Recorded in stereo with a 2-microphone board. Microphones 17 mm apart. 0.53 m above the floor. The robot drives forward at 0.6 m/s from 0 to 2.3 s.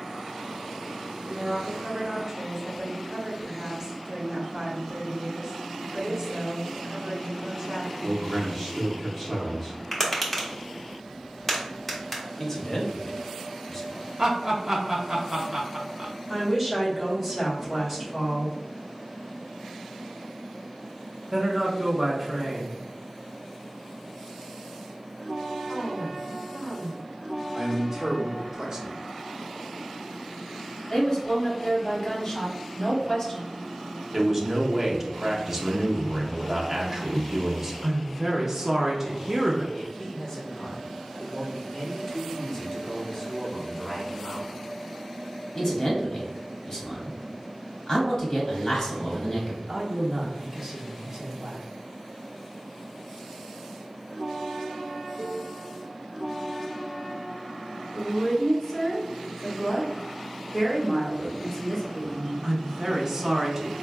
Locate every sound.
1.3 s a woman speaking: 35° right (ahead or behind), 1.4 m; by 7.9 s 30° right (ahead or behind), 1.6 m
8.0 s a man speaking: 5° right (ahead or behind), 0.9 m
9.9 s tapping: 10° left (ahead or behind), 1.0 m
12.4 s a man speaking: 20° left (ahead or behind), 0.7 m
14.2 s laughter: 25° right (ahead or behind), 0.7 m
16.3 s a woman speaking: 5° left (ahead or behind), 1.8 m
21.3 s a man speaking: 20° right (ahead or behind), 1.0 m
25.7 s a woman speaking: 25° left (ahead or behind), 1.5 m
27.5 s a man speaking: 35° right (ahead or behind), 1.2 m
30.9 s a woman speaking: 35° left (ahead or behind), 1.0 m
34.1 s a man speaking: 20° right (ahead or behind), 0.8 m
37.8 s a woman speaking: 20° right (ahead or behind), 0.6 m
39.7 s a man speaking: 25° left (ahead or behind), 1.0 m
45.5 s a man speaking: 35° left (ahead or behind), 1.5 m
49.7 s a man speaking: 25° right (ahead or behind), 1.0 m
55.2 s a cowbell: 30° left (ahead or behind), 1.1 m
57.9 s a woman speaking: 15° left (ahead or behind), 1.5 m
62.4 s a woman speaking: 20° right (ahead or behind), 1.0 m